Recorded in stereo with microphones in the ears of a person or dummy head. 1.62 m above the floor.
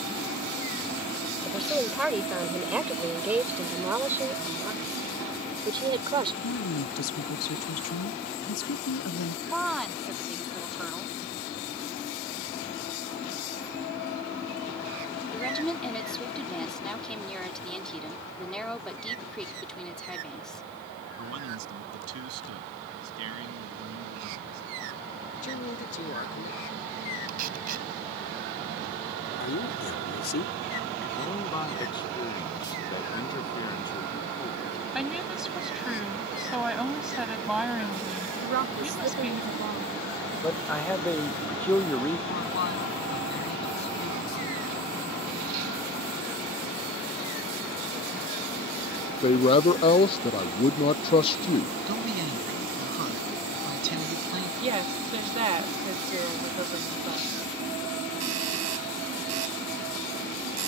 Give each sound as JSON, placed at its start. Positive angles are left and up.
{"t": 1.4, "sound": "a woman speaking", "side_deg": 0}
{"t": 6.4, "sound": "a woman speaking", "side_deg": 85}
{"t": 9.4, "sound": "a woman speaking", "side_deg": 0}
{"t": 15.3, "sound": "a woman speaking", "side_deg": 5}
{"t": 21.2, "sound": "a man speaking", "side_deg": -90}
{"t": 25.4, "sound": "a man speaking", "side_deg": 45}
{"t": 27.3, "sound": "tape being pulled", "side_deg": -45}
{"t": 29.4, "sound": "a man speaking", "side_deg": 55}
{"t": 31.2, "sound": "a man speaking", "side_deg": 20}
{"t": 35.0, "sound": "a woman speaking", "side_deg": 0}
{"t": 38.4, "sound": "a woman speaking", "side_deg": -60}
{"t": 40.4, "sound": "a man speaking", "side_deg": 10}
{"t": 42.3, "sound": "a man speaking", "side_deg": 65}
{"t": 49.2, "sound": "a man speaking", "side_deg": 35}
{"t": 51.9, "sound": "a man speaking", "side_deg": -55}
{"t": 54.6, "sound": "a woman speaking", "side_deg": -30}
{"t": 58.2, "sound": "a doorbell", "side_deg": -90}